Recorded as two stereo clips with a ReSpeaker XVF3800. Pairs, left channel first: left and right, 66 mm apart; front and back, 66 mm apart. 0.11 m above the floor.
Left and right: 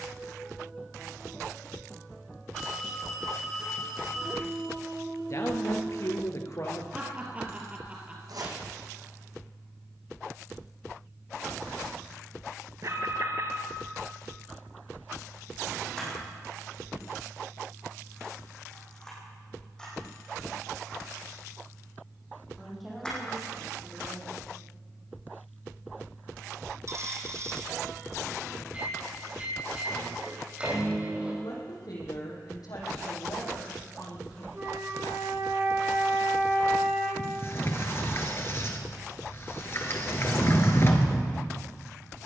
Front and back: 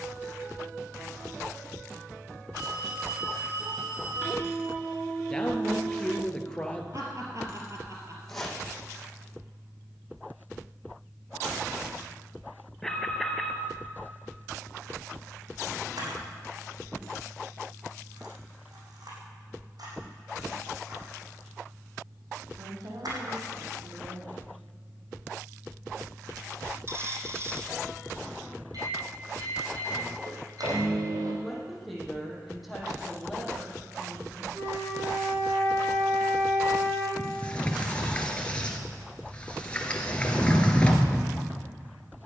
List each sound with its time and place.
2.5 s a phone ringing: 165° left, 6.5 m
5.3 s a man speaking: 75° left, 2 m
6.9 s laughter: 155° right, 2.5 m
8.3 s chopping: 85° right, 4.5 m
12.8 s an alarm: 80° right, 1.7 m
16.0 s a camera shutter: 170° left, 6 m
22.6 s a woman speaking: straight behind, 4.5 m
26.9 s a dropped coin: 130° right, 2 m
28.7 s a microwave: 160° right, 4.5 m
31.4 s a woman speaking: 90° left, 5.5 m
34.5 s a flute: 145° right, 5.5 m
37.2 s a sliding door: 65° left, 2 m